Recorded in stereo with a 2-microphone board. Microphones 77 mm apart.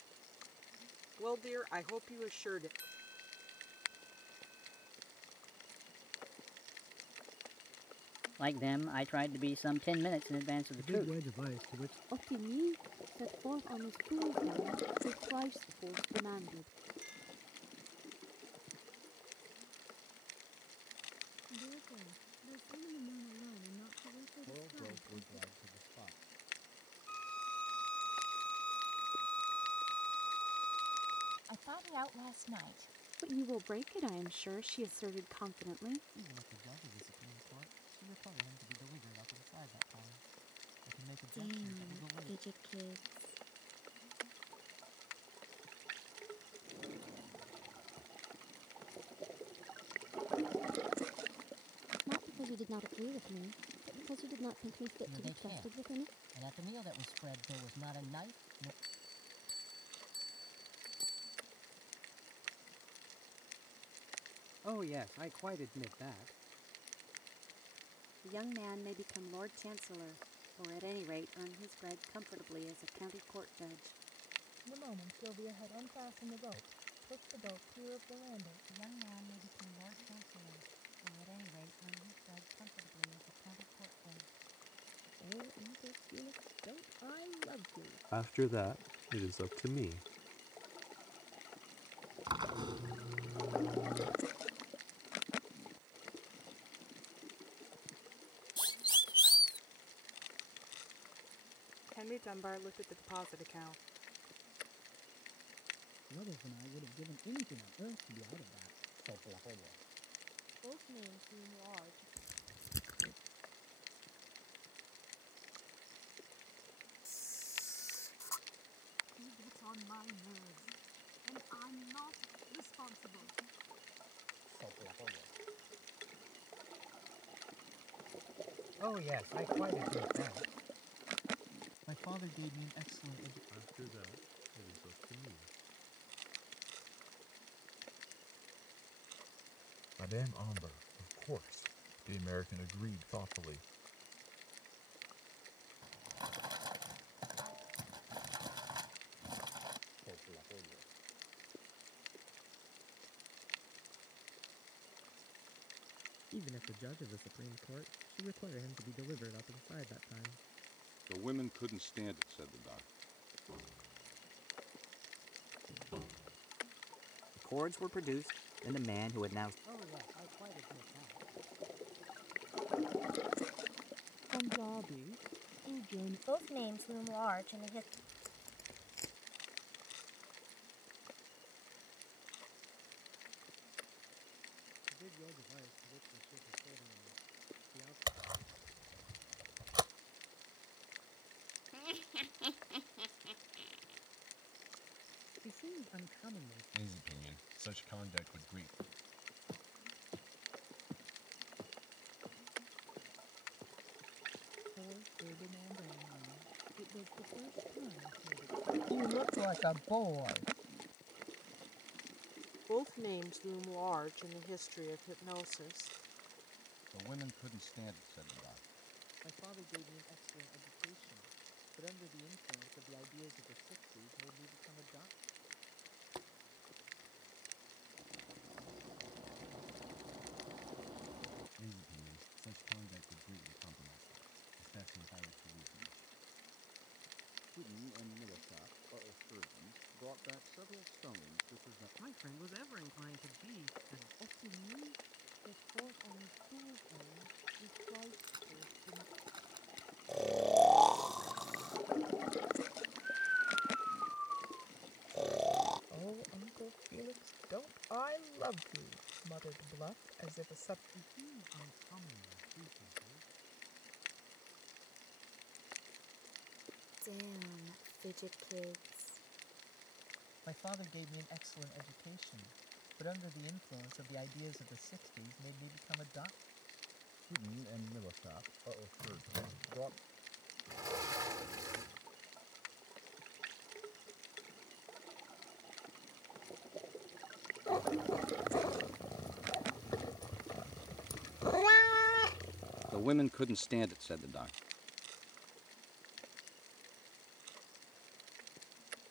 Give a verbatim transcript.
Well, dear, I hope you assured it. Like them, I tried to be some ten minutes in advance of the truth. Otigny set forth on his fool's errand till twice the force demanded. I thought it out last night. But you will break it, I am sure, she asserted confidently. Even if the judge of the Supreme Court, she required him to be delivered up inside that time. I can make a gesture to the delivery. Digit kids. Not because you did not agree with me, but because you did not think me fit no, to be trusted with any. And at the meal that was spread, there was not a knife, no... Oh yes, I quite admit that. The young man may become Lord Chancellor, or at any rate earn his bread comfortably as a county court judge. In a moment, Sylvia had unfastened the rope, pushed the boat clear of the landing. The young man may become Lord Chancellor, or at any rate earn his bread comfortably as a county court judge. Oh, Uncle Felix, don't I love you? After that, it is up to me. Henry Dunbar looked at the deposit account. Brothers and I would have given anything on earth to be out of that. Both names seem large. He gets on my nerves, and I'm not responsible. Oh yes, I quite agree with that. My father gave me an excellent education. After that, it is up to me. Madame Amber, of course. The American agreed thoughtfully. Even if the judge of the Supreme Court should require him to be delivered up inside that time. The women couldn't stand it, said the doctor. The cords were produced, and the man who had now... Oh, yes, I quite admit that. Punjabi, Ujjain... Both names loom large in the history. The big well device to which the ship is floating on the outside... He seems uncommonly. In his opinion, such conduct would grieve. Poor Ferdinand Armand. It was the first time. You look like a boy. Both names loom large in the history of hypnosis. The women couldn't stand it, said the doctor. My father gave me an excellent education, but under the influence of the ideas of the sixties made me become a doctor. In his opinion, such conduct would greatly compromise them, especially if I were to lose them. Putin and Milosak, or surgeons, brought back several stones to present. My friend was ever inclined to be an Otigny that fought on his fool's errand with Christ first. Oh, Uncle Felix, don't I love you, muttered Bluff, as if a subterfuge uncommonly appreciated. Damn, fidget kids. My father gave me an excellent education, but under the influence of the ideas of the sixties made me become a doctor. Putin and Milosak, or surgeons, brought... The women couldn't stand it, said the doctor.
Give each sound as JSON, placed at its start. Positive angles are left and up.
{"t": 1.2, "sound": "a woman speaking", "side_deg": -10}
{"t": 2.8, "sound": "a bell", "side_deg": -25}
{"t": 8.4, "sound": "a man speaking", "side_deg": 20}
{"t": 10.8, "sound": "a man speaking", "side_deg": 15}
{"t": 12.1, "sound": "a woman speaking", "side_deg": -50}
{"t": 17.0, "sound": "a clink", "side_deg": -10}
{"t": 21.5, "sound": "a woman speaking", "side_deg": 80}
{"t": 24.5, "sound": "a man speaking", "side_deg": 85}
{"t": 27.1, "sound": "a violin", "side_deg": 15}
{"t": 31.5, "sound": "a woman speaking", "side_deg": -65}
{"t": 33.2, "sound": "a woman speaking", "side_deg": -15}
{"t": 36.1, "sound": "a man speaking", "side_deg": -70}
{"t": 41.3, "sound": "a woman speaking", "side_deg": 10}
{"t": 46.6, "sound": "a drawer", "side_deg": -65}
{"t": 52.1, "sound": "a woman speaking", "side_deg": -60}
{"t": 55.1, "sound": "a man speaking", "side_deg": -65}
{"t": 58.8, "sound": "a bell", "side_deg": 90}
{"t": 64.6, "sound": "a man speaking", "side_deg": -25}
{"t": 68.2, "sound": "a woman speaking", "side_deg": -35}
{"t": 74.7, "sound": "a woman speaking", "side_deg": -55}
{"t": 78.7, "sound": "a woman speaking", "side_deg": 15}
{"t": 85.2, "sound": "a woman speaking", "side_deg": 80}
{"t": 88.1, "sound": "a man speaking", "side_deg": 35}
{"t": 92.3, "sound": "a drill", "side_deg": -75}
{"t": 98.6, "sound": "a siren", "side_deg": 80}
{"t": 102.0, "sound": "a woman speaking", "side_deg": 20}
{"t": 106.1, "sound": "a man speaking", "side_deg": 70}
{"t": 108.9, "sound": "a man speaking", "side_deg": -45}
{"t": 110.6, "sound": "a woman speaking", "side_deg": -60}
{"t": 112.2, "sound": "a crack", "side_deg": 40}
{"t": 117.0, "sound": "a camera shutter", "side_deg": 35}
{"t": 119.2, "sound": "a woman speaking", "side_deg": 40}
{"t": 124.5, "sound": "a man speaking", "side_deg": -35}
{"t": 128.8, "sound": "a man speaking", "side_deg": -30}
{"t": 131.9, "sound": "a man speaking", "side_deg": 75}
{"t": 133.5, "sound": "a man speaking", "side_deg": -15}
{"t": 140.0, "sound": "a man speaking", "side_deg": 40}
{"t": 145.8, "sound": "a drawer", "side_deg": -75}
{"t": 149.9, "sound": "a man speaking", "side_deg": -10}
{"t": 156.3, "sound": "a man speaking", "side_deg": 25}
{"t": 161.1, "sound": "a man speaking", "side_deg": -10}
{"t": 163.5, "sound": "tapping", "side_deg": -25}
{"t": 167.4, "sound": "a man speaking", "side_deg": 40}
{"t": 169.7, "sound": "a man speaking", "side_deg": -45}
{"t": 174.3, "sound": "a woman speaking", "side_deg": 15}
{"t": 176.3, "sound": "a woman speaking", "side_deg": 25}
{"t": 177.9, "sound": "tape being pulled", "side_deg": 45}
{"t": 184.9, "sound": "a man speaking", "side_deg": -10}
{"t": 188.1, "sound": "a camera shutter", "side_deg": -65}
{"t": 191.7, "sound": "laughter", "side_deg": -15}
{"t": 195.4, "sound": "a man speaking", "side_deg": 30}
{"t": 196.7, "sound": "a man speaking", "side_deg": 10}
{"t": 198.8, "sound": "footsteps", "side_deg": -80}
{"t": 204.8, "sound": "a woman speaking", "side_deg": 0}
{"t": 208.9, "sound": "a woman speaking", "side_deg": 75}
{"t": 212.7, "sound": "a woman speaking", "side_deg": 50}
{"t": 216.9, "sound": "a man speaking", "side_deg": 60}
{"t": 219.2, "sound": "a man speaking", "side_deg": 5}
{"t": 226.2, "sound": "boiling", "side_deg": -85}
{"t": 231.6, "sound": "a man speaking", "side_deg": 40}
{"t": 237.6, "sound": "a man speaking", "side_deg": -80}
{"t": 242.0, "sound": "a man speaking", "side_deg": 5}
{"t": 244.2, "sound": "a woman speaking", "side_deg": 50}
{"t": 248.1, "sound": "keys jangling", "side_deg": -85}
{"t": 250.1, "sound": "snoring", "side_deg": 0}
{"t": 255.9, "sound": "a woman speaking", "side_deg": 45}
{"t": 260.9, "sound": "a man speaking", "side_deg": 60}
{"t": 267.0, "sound": "a woman speaking", "side_deg": -50}
{"t": 270.5, "sound": "a man speaking", "side_deg": 65}
{"t": 277.3, "sound": "a man speaking", "side_deg": -60}
{"t": 279.0, "sound": "a microwave", "side_deg": -55}
{"t": 280.7, "sound": "a sliding door", "side_deg": -50}
{"t": 287.7, "sound": "a cat meowing", "side_deg": 60}
{"t": 292.9, "sound": "a man speaking", "side_deg": 5}